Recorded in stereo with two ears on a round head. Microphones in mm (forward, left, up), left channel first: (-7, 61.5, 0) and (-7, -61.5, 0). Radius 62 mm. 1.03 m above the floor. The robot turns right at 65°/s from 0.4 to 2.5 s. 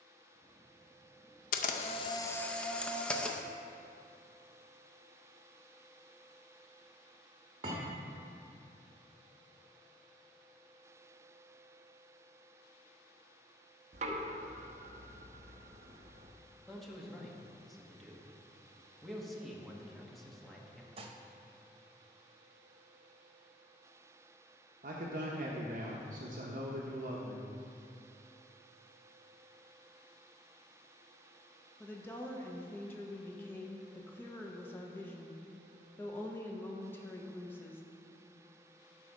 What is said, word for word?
Poncho is right, said the Duke. We'll see what the Countess is like after. I can die happy now, since I know that you love me. For the duller and fainter we became, the clearer was our vision, though only in momentary glimpses.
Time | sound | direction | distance
1.5 | a camera shutter | 110° left | 0.6 m
7.6 | a thud | 40° right (ahead or behind) | 1.5 m
13.9 | knocking | 55° right (ahead or behind) | 0.8 m
16.7 | a man speaking | centre (ahead or behind) | 1.3 m
21.0 | dishes clattering | 40° right (ahead or behind) | 0.6 m
24.8 | a man speaking | 65° right (ahead or behind) | 0.8 m
31.8 | a woman speaking | 15° left (ahead or behind) | 0.9 m